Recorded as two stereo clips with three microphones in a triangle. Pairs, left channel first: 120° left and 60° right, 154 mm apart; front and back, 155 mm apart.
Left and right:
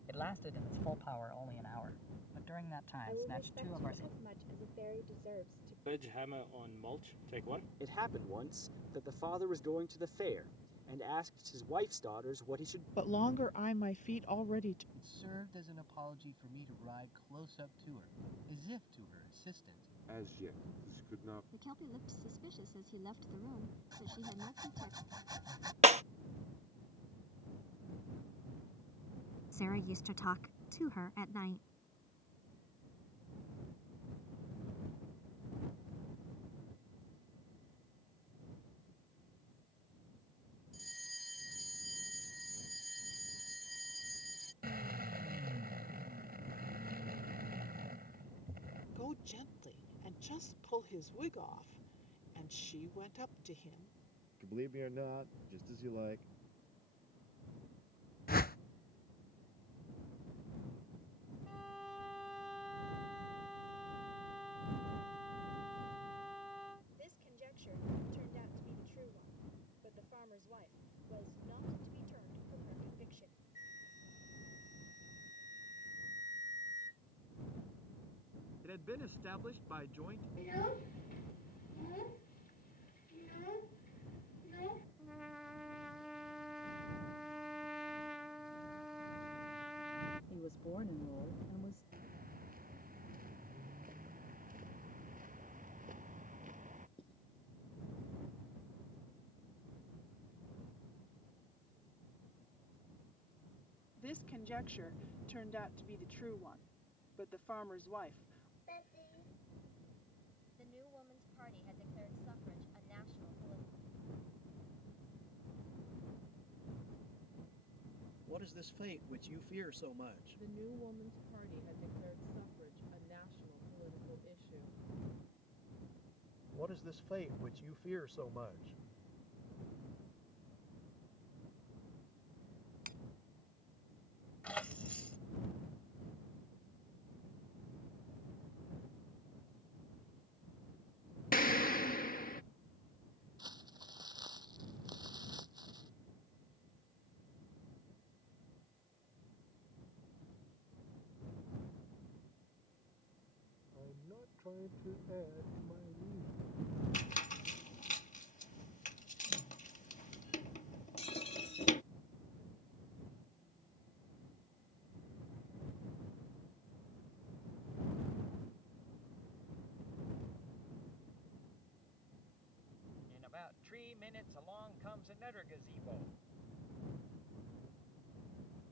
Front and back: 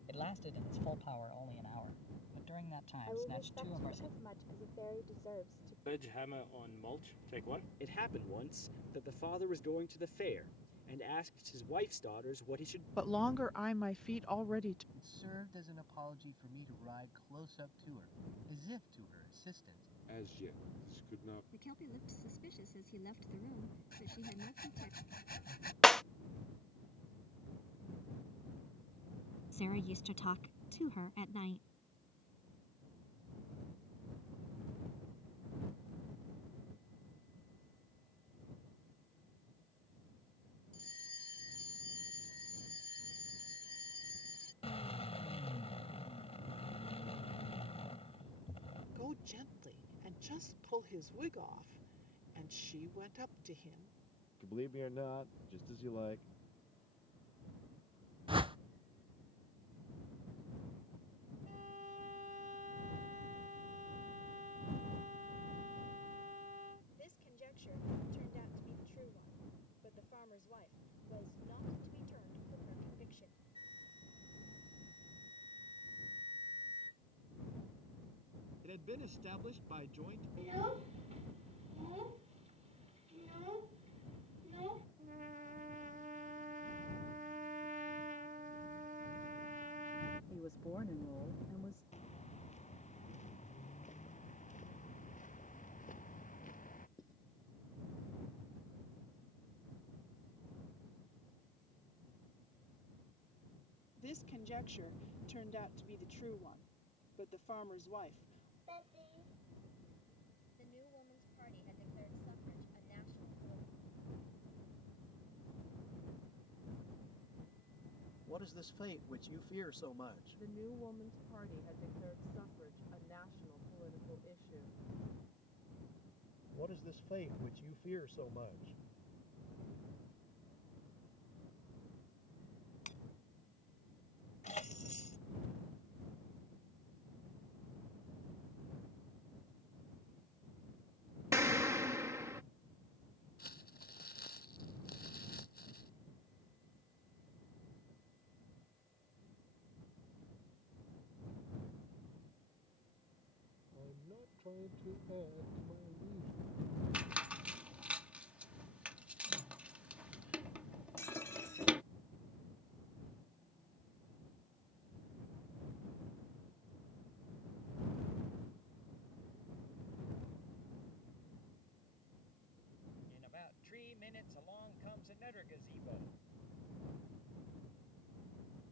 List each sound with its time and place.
0.1 s a man speaking: 45° left
3.1 s a woman speaking: 65° right
5.9 s hammering: 25° right
7.8 s a man speaking: 5° left
13.0 s a woman speaking: 85° left
14.9 s a man speaking: 120° right
20.1 s a man speaking: 15° left
21.5 s a woman speaking: 5° left
23.9 s sawing: 5° left
25.8 s breaking glass: 85° right
29.5 s a woman speaking: 50° left
40.7 s a bell: 150° right
44.6 s a drill: 50° right
49.0 s a woman speaking: 155° left
54.4 s a man speaking: 55° right
58.3 s a whoosh: 125° left
61.5 s a violin: 145° right
66.9 s a woman speaking: 30° right
73.5 s a flute: 130° left
78.6 s a man speaking: 135° right
80.4 s a child speaking: 135° left
85.0 s a trumpet: 145° right
90.3 s a woman speaking: 70° left
91.9 s footsteps: 45° right; by 96.9 s 25° right
97.0 s writing: 65° left
104.0 s a woman speaking: 40° left
108.7 s a child speaking: 130° left
110.5 s a woman speaking: 25° left
118.3 s a man speaking: 60° right
120.4 s a woman speaking: 70° right
126.5 s a man speaking: 30° left
132.9 s a ringtone: 35° right
134.4 s keys jangling: 40° left
141.3 s an explosion: 110° left
143.4 s crumpling: 5° left
153.7 s a man speaking: 130° right
156.9 s a squeak: 100° left
161.0 s dishes clattering: 75° left
173.1 s a man speaking: 20° left